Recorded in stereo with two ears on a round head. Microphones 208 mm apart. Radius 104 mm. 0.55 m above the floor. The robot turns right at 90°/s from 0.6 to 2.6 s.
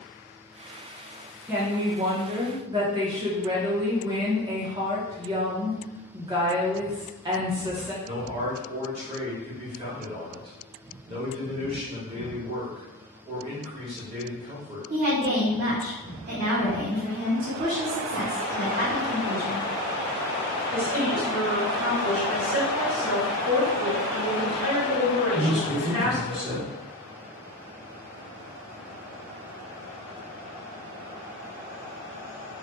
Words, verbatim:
Can we wonder that they should readily win a heart young, guileless, and susceptible? No art or trade could be founded on it. No diminution of daily work or increase of daily comfort. He had gained much. It now remained for him to push his success to a happy conclusion. His aims were accomplished and set myself forthwith in the entire deliberation task.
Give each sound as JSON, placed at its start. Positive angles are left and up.
{"t": 1.5, "sound": "a woman speaking", "side_deg": -10, "distance_m": 0.9}
{"t": 8.0, "sound": "a man speaking", "side_deg": -25, "distance_m": 1.7}
{"t": 14.9, "sound": "a woman speaking", "side_deg": -40, "distance_m": 1.0}
{"t": 20.7, "sound": "a woman speaking", "side_deg": -65, "distance_m": 1.8}
{"t": 25.3, "sound": "a man speaking", "side_deg": -25, "distance_m": 1.0}